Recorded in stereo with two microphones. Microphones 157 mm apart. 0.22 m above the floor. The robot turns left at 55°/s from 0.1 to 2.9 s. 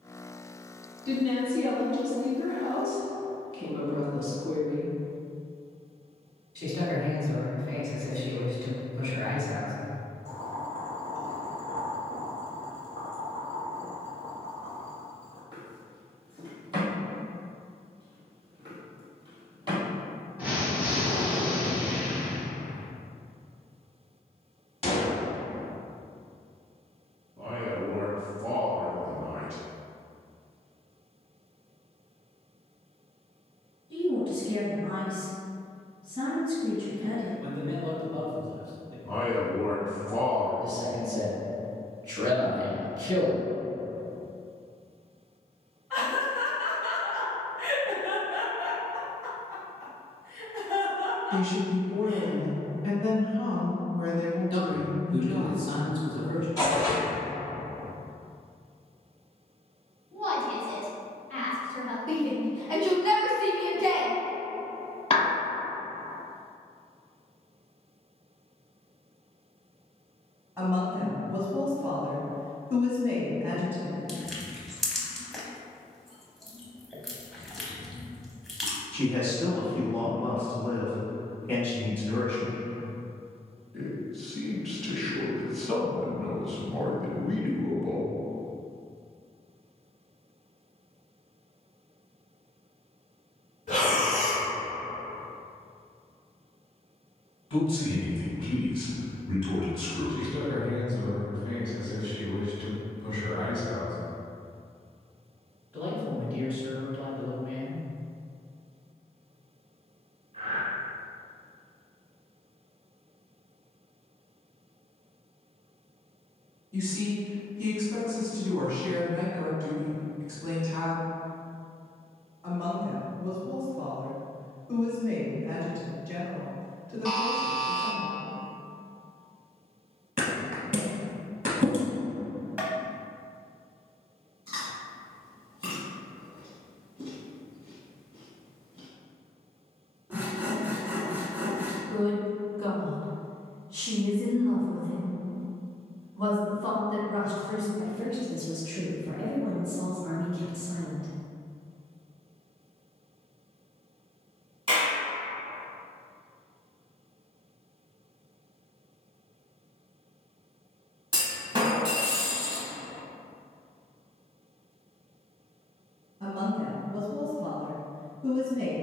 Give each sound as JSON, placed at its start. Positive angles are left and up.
{"t": 1.1, "sound": "a woman speaking", "azimuth_deg": -30, "distance_m": 1.6}
{"t": 6.5, "sound": "a man speaking", "side_deg": -25, "distance_m": 1.8}
{"t": 10.2, "sound": "boiling", "side_deg": 40, "distance_m": 0.9}
{"t": 15.5, "sound": "a drawer", "side_deg": -30, "distance_m": 1.8}
{"t": 20.4, "sound": "an explosion", "side_deg": -10, "distance_m": 1.3}
{"t": 24.8, "sound": "a gunshot", "side_deg": 40, "distance_m": 0.6}
{"t": 27.4, "sound": "a man speaking", "side_deg": -45, "distance_m": 1.9}
{"t": 33.9, "sound": "a woman speaking", "side_deg": -35, "distance_m": 1.7}
{"t": 37.4, "sound": "a man speaking", "side_deg": 20, "distance_m": 1.3}
{"t": 39.0, "sound": "a man speaking", "side_deg": 15, "distance_m": 1.6}
{"t": 40.6, "sound": "a man speaking", "side_deg": -25, "distance_m": 1.5}
{"t": 45.9, "sound": "laughter", "side_deg": -5, "distance_m": 1.9}
{"t": 51.3, "sound": "a woman speaking", "side_deg": 20, "distance_m": 1.0}
{"t": 54.5, "sound": "a man speaking", "side_deg": 35, "distance_m": 1.2}
{"t": 56.6, "sound": "tearing paper", "side_deg": 20, "distance_m": 1.4}
{"t": 60.1, "sound": "a woman speaking", "side_deg": 10, "distance_m": 1.7}
{"t": 62.1, "sound": "a shout", "side_deg": -15, "distance_m": 1.1}
{"t": 65.1, "sound": "a clap", "side_deg": 30, "distance_m": 1.2}
{"t": 70.6, "sound": "a woman speaking", "side_deg": -15, "distance_m": 1.3}
{"t": 74.1, "sound": "crushing", "side_deg": 0, "distance_m": 0.7}
{"t": 78.9, "sound": "a man speaking", "side_deg": 10, "distance_m": 1.5}
{"t": 83.7, "sound": "a man speaking", "side_deg": 0, "distance_m": 1.0}
{"t": 93.7, "sound": "breathing", "side_deg": 50, "distance_m": 1.4}
{"t": 97.5, "sound": "a man speaking", "side_deg": 35, "distance_m": 1.5}
{"t": 100.1, "sound": "a man speaking", "side_deg": 30, "distance_m": 1.5}
{"t": 105.7, "sound": "a man speaking", "side_deg": -10, "distance_m": 1.4}
{"t": 110.3, "sound": "breathing", "side_deg": -40, "distance_m": 0.7}
{"t": 116.7, "sound": "a woman speaking", "side_deg": -20, "distance_m": 1.9}
{"t": 122.4, "sound": "a woman speaking", "side_deg": -15, "distance_m": 2.0}
{"t": 127.0, "sound": "a buzzer", "side_deg": 0, "distance_m": 0.6}
{"t": 130.2, "sound": "a thud", "side_deg": -55, "distance_m": 0.7}
{"t": 132.6, "sound": "tapping", "side_deg": -10, "distance_m": 0.6}
{"t": 134.5, "sound": "chewing", "side_deg": -35, "distance_m": 1.6}
{"t": 140.1, "sound": "sawing", "side_deg": -10, "distance_m": 0.5}
{"t": 141.9, "sound": "a woman speaking", "side_deg": 20, "distance_m": 1.6}
{"t": 147.8, "sound": "a woman speaking", "side_deg": -5, "distance_m": 1.6}
{"t": 154.7, "sound": "a clap", "side_deg": -35, "distance_m": 1.6}
{"t": 161.1, "sound": "a clunk", "side_deg": -30, "distance_m": 0.8}
{"t": 166.2, "sound": "a woman speaking", "side_deg": -40, "distance_m": 1.6}